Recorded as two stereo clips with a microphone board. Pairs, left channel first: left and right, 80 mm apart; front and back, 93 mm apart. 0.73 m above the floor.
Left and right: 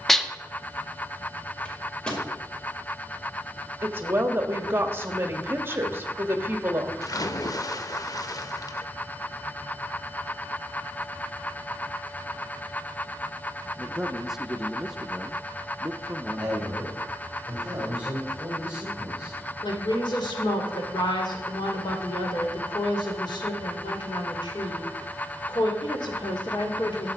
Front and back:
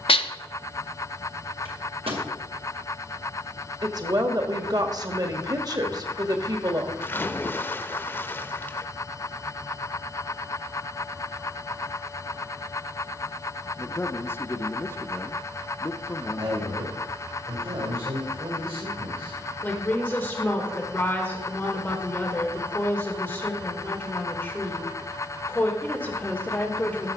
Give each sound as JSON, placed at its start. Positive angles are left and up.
{"t": 0.1, "sound": "dishes clattering", "azimuth_deg": 5, "distance_m": 0.6}
{"t": 1.6, "sound": "a microwave", "azimuth_deg": 170, "distance_m": 2.0}
{"t": 3.8, "sound": "a woman speaking", "azimuth_deg": -145, "distance_m": 1.1}
{"t": 7.0, "sound": "a splash", "azimuth_deg": 65, "distance_m": 0.5}
{"t": 13.8, "sound": "a man speaking", "azimuth_deg": -15, "distance_m": 0.7}
{"t": 16.4, "sound": "a man speaking", "azimuth_deg": -160, "distance_m": 2.0}
{"t": 19.6, "sound": "a woman speaking", "azimuth_deg": 75, "distance_m": 2.5}
{"t": 25.8, "sound": "a woman speaking", "azimuth_deg": 75, "distance_m": 1.7}